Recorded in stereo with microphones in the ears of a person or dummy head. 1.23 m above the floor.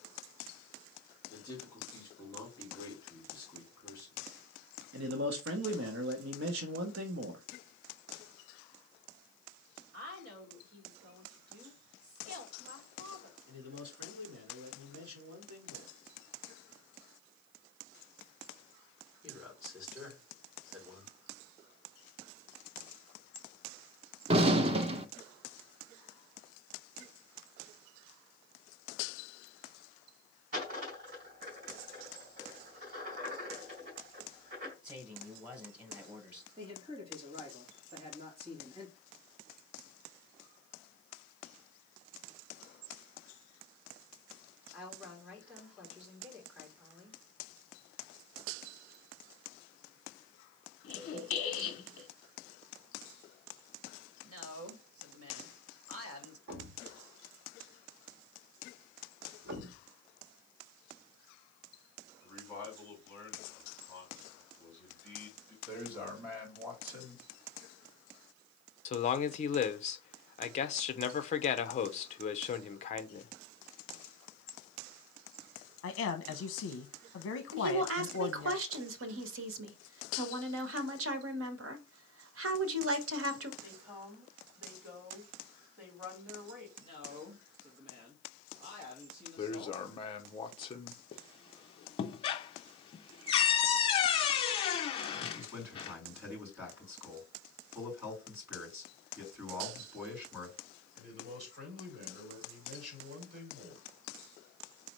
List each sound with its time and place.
1.3 s a man speaking: 20° left (ahead or behind), 2.5 m
4.9 s a man speaking: 70° right (ahead or behind), 0.7 m
9.9 s a woman speaking: 60° right (ahead or behind), 1.7 m
13.5 s a man speaking: 65° right (ahead or behind), 3 m
19.2 s a man speaking: 10° right (ahead or behind), 3.5 m
24.3 s an explosion: 35° right (ahead or behind), 0.5 m
30.5 s a dropped coin: 50° right (ahead or behind), 2.5 m
34.8 s a man speaking: 10° right (ahead or behind), 0.8 m
36.6 s a man speaking: 25° right (ahead or behind), 2.5 m
44.7 s a woman speaking: 10° right (ahead or behind), 3.5 m
50.8 s a squeak: 45° left (ahead or behind), 1.2 m
54.2 s a man speaking: 80° right, 1.2 m
56.5 s a thud: 60° right (ahead or behind), 1.0 m
62.2 s a man speaking: 10° left (ahead or behind), 3 m
65.7 s a man speaking: 30° right (ahead or behind), 3.5 m
68.8 s a man speaking: 35° left (ahead or behind), 0.7 m
75.8 s a man speaking: 75° left (ahead or behind), 0.8 m
77.5 s a woman speaking: 85° right, 1.0 m
83.6 s a woman speaking: 5° right (ahead or behind), 3.5 m
86.8 s a man speaking: 40° right (ahead or behind), 1.6 m
89.4 s a man speaking: 25° left (ahead or behind), 0.7 m
91.1 s a squeak: 35° left (ahead or behind), 0.6 m
95.2 s a man speaking: 15° right (ahead or behind), 4 m
101.0 s a man speaking: 60° right (ahead or behind), 3 m